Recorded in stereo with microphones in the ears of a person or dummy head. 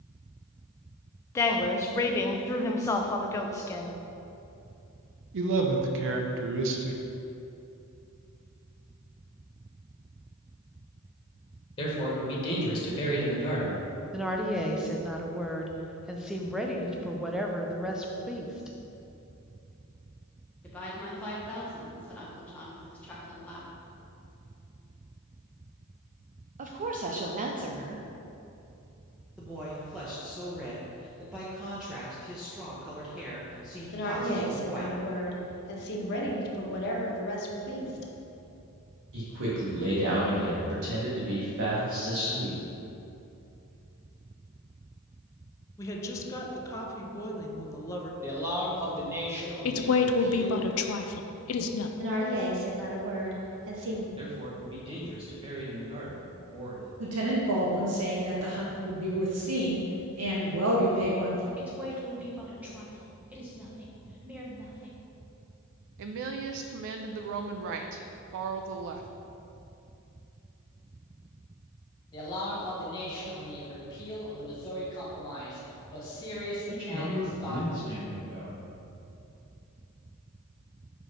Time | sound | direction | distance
1.4 | a woman speaking | 20° left (ahead or behind) | 0.5 m
5.3 | a man speaking | 65° right (ahead or behind) | 0.7 m
11.8 | a man speaking | 25° left (ahead or behind) | 1.4 m
14.1 | a woman speaking | centre (ahead or behind) | 0.6 m
20.6 | a woman speaking | 15° left (ahead or behind) | 1.4 m
26.6 | a woman speaking | 35° right (ahead or behind) | 0.6 m
29.4 | a man speaking | centre (ahead or behind) | 0.9 m
33.9 | a woman speaking | 60° left (ahead or behind) | 1.2 m
39.1 | a man speaking | 65° right (ahead or behind) | 1.7 m
45.8 | a woman speaking | 15° left (ahead or behind) | 0.8 m
48.2 | a man speaking | 15° right (ahead or behind) | 1.3 m
49.6 | a woman speaking | 70° left (ahead or behind) | 0.5 m
52.0 | a woman speaking | 70° right (ahead or behind) | 1.3 m
54.2 | a man speaking | 25° right (ahead or behind) | 1.2 m
57.0 | a woman speaking | 75° right (ahead or behind) | 0.9 m
61.6 | a woman speaking | 5° right (ahead or behind) | 1.2 m
66.0 | a woman speaking | 60° right (ahead or behind) | 0.5 m
72.1 | a man speaking | 25° left (ahead or behind) | 1.7 m
76.7 | a man speaking | 75° right (ahead or behind) | 1.7 m